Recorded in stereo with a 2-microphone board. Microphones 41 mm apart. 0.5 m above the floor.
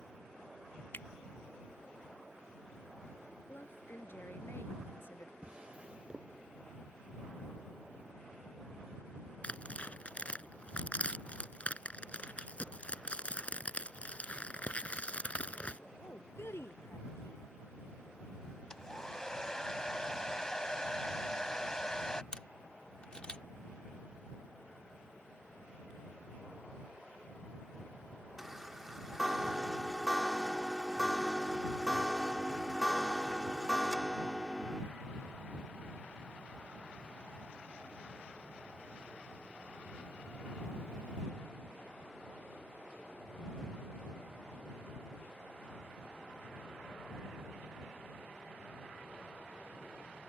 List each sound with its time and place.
0.9 s a finger snap: 50° left (ahead or behind)
3.5 s a woman speaking: 60° left (ahead or behind)
5.4 s a drawer: 30° right (ahead or behind)
9.4 s tearing paper: 30° left (ahead or behind)
16.0 s a woman speaking: 85° left
18.7 s a hair dryer: 15° left (ahead or behind)
22.3 s a camera shutter: 25° left (ahead or behind)
28.4 s a chime: 10° right (ahead or behind)